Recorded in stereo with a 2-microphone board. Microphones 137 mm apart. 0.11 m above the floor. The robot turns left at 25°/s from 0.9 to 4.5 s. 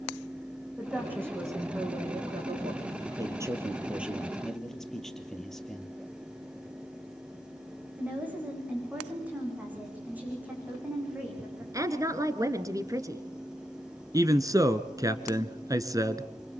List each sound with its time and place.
0.8 s a woman speaking: 10° right, 7.5 m; by 3.0 s 60° right, 7.5 m
3.2 s a man speaking: 150° right, 3 m; by 6.0 s 175° left, 3 m
8.0 s a woman speaking: 10° right (ahead or behind), 9 m
11.7 s a woman speaking: 25° right (ahead or behind), 1.7 m
14.1 s a man speaking: 25° right (ahead or behind), 1.1 m